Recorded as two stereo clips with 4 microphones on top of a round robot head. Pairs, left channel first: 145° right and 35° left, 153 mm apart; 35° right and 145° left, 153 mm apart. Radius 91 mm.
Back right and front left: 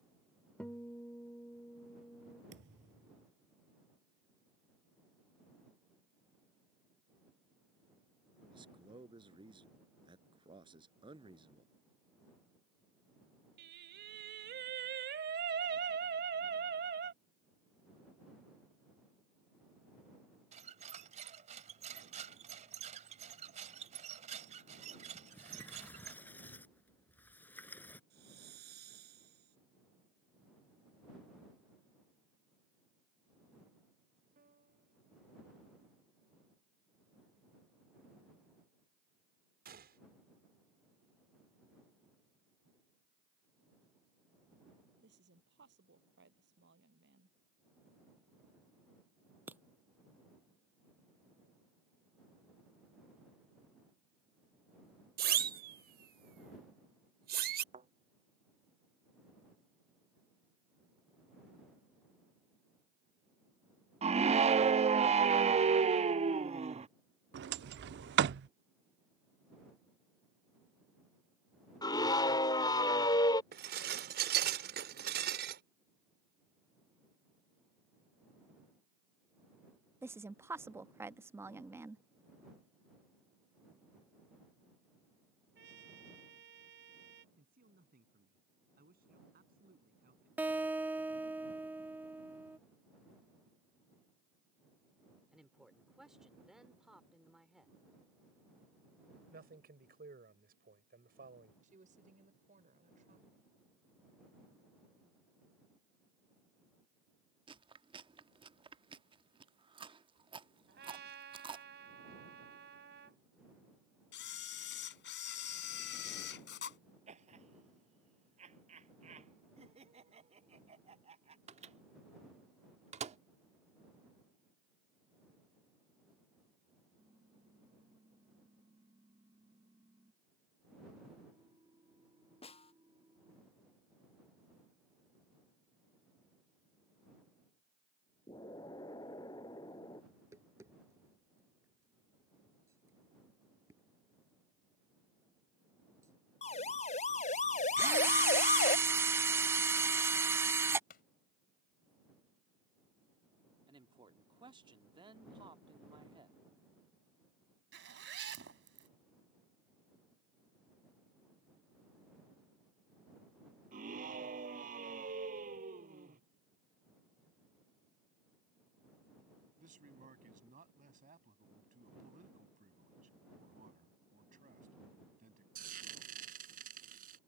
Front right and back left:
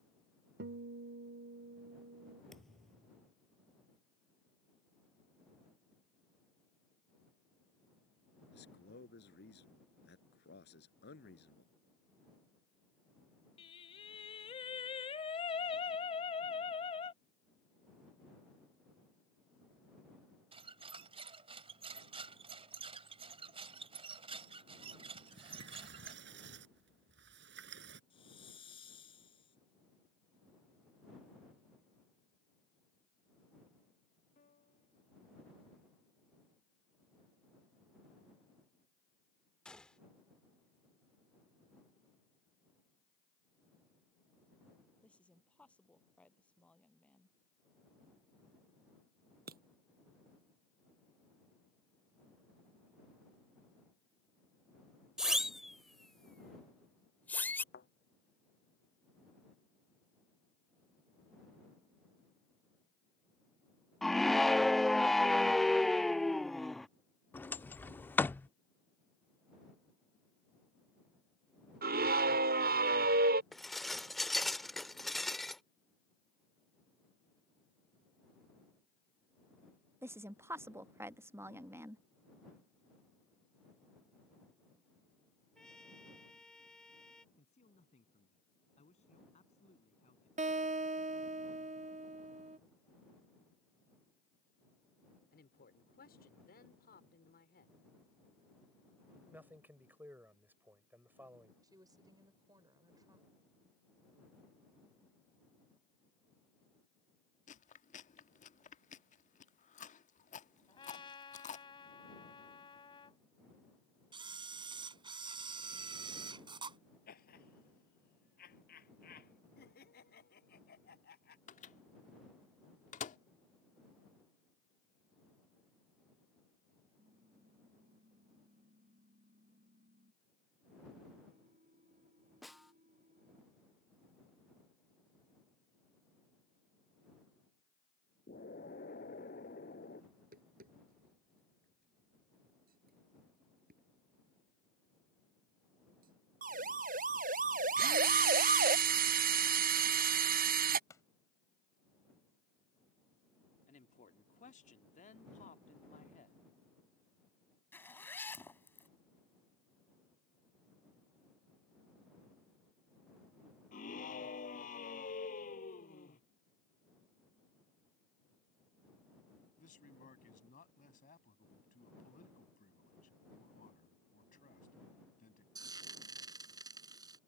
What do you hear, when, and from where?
0.6 s a guitar: 135° left
2.5 s a thud: 50° left
8.5 s a man speaking: 25° right
13.6 s singing: 20° left
20.5 s a squeak: 85° left
25.1 s a sliding door: 140° left
28.1 s a hiss: 20° left
34.4 s a piano: 5° left
39.6 s a gunshot: 45° left
45.0 s a woman speaking: 45° left
49.5 s breaking glass: 115° left
55.2 s a siren: 55° left; by 57.6 s 40° left
57.7 s a thud: 10° right
64.0 s a scream: 50° left
67.3 s a sliding door: 40° left
71.8 s a scream: 155° left
73.5 s dishes clattering: 50° left
80.0 s a woman speaking: 90° left
85.5 s a trumpet: 50° left
87.3 s a man speaking: 10° left
90.4 s a guitar: 115° left
95.3 s a man speaking: 50° right
99.3 s a man speaking: 65° left
101.6 s a woman speaking: 75° left
107.5 s chewing: 15° right
110.7 s a trumpet: 20° left
114.1 s a camera shutter: 155° right
117.1 s laughter: 10° right
119.6 s laughter: 15° right
121.5 s a microwave: 5° right
127.0 s typing on a keyboard: 105° left
132.4 s a snare drum: 130° right
138.3 s an explosion: 75° right
140.1 s tapping: 110° left
146.4 s a siren: 170° left; by 148.8 s straight behind
147.8 s a drill: 115° left
150.9 s a pop: 110° right
153.7 s a man speaking: 15° right
157.7 s a zipper: 40° left
163.7 s a scream: straight ahead
169.6 s a man speaking: straight ahead
175.6 s frying: 75° left